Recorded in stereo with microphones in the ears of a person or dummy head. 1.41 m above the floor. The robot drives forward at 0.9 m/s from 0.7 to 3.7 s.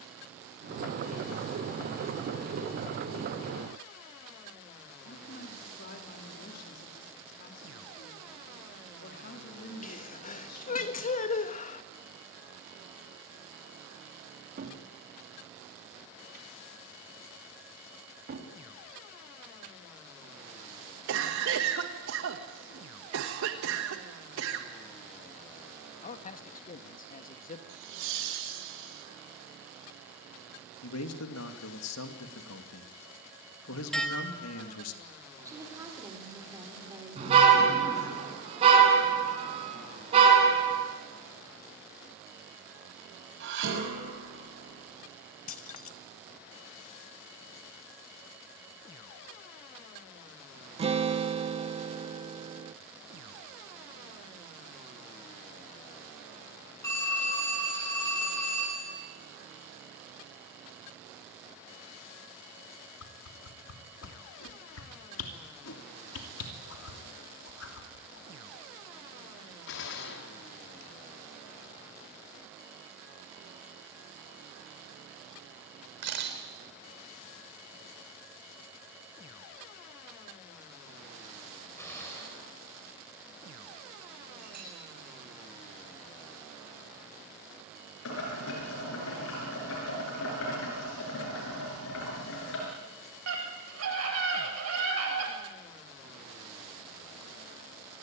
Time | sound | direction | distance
5.0 | a woman speaking | 55° left (ahead or behind) | 2.5 m
9.8 | a sneeze | 45° left (ahead or behind) | 1.4 m
14.6 | a cupboard door | 50° right (ahead or behind) | 3 m
21.1 | a cough | 70° right (ahead or behind) | 1.8 m
26.0 | a man speaking | 40° left (ahead or behind) | 1.5 m
27.7 | laughter | 75° right (ahead or behind) | 3.5 m
30.8 | a man speaking | 85° left | 2.5 m
33.9 | dishes clattering | centre (ahead or behind) | 2 m
35.5 | a woman speaking | 20° right (ahead or behind) | 3.5 m
37.2 | a car horn | 35° right (ahead or behind) | 6 m
43.4 | dishes clattering | 65° right (ahead or behind) | 7 m
45.5 | keys jangling | 45° left (ahead or behind) | 0.5 m
50.8 | a guitar | 30° right (ahead or behind) | 0.7 m
56.8 | a phone ringing | 15° left (ahead or behind) | 9 m
63.0 | a whoosh | 85° left | 3 m
69.7 | a gunshot | 70° left (ahead or behind) | 1.9 m
76.0 | a camera shutter | 60° right (ahead or behind) | 3 m
81.8 | a gunshot | 15° left (ahead or behind) | 6.5 m
84.4 | a clink | 50° right (ahead or behind) | 7 m
88.0 | boiling | 75° left (ahead or behind) | 7.5 m
93.3 | a scream | 85° right | 9 m